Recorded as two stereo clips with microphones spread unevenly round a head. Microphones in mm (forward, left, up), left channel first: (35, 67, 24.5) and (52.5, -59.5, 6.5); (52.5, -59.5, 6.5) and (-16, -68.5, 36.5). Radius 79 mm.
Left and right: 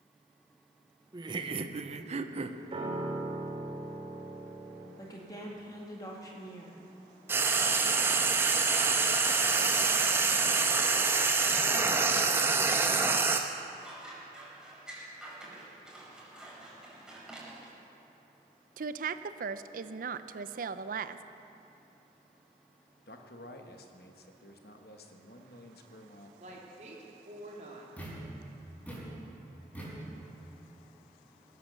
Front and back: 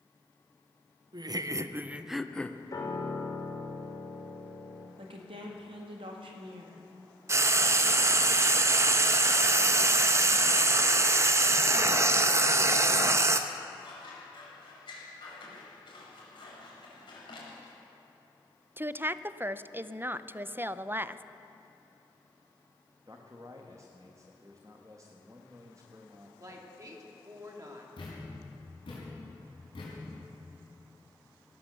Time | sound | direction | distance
1.1 | laughter | 140° right | 1.1 m
2.7 | a piano | 35° right | 2.5 m
5.0 | a woman speaking | 170° left | 1.6 m
7.3 | frying | 160° right | 0.6 m
13.8 | scissors | 5° left | 4.5 m
18.8 | a woman speaking | 105° right | 0.6 m
23.1 | a man speaking | 120° left | 1.3 m
26.4 | a woman speaking | 130° right | 2.5 m
28.0 | a thud | 20° left | 5.5 m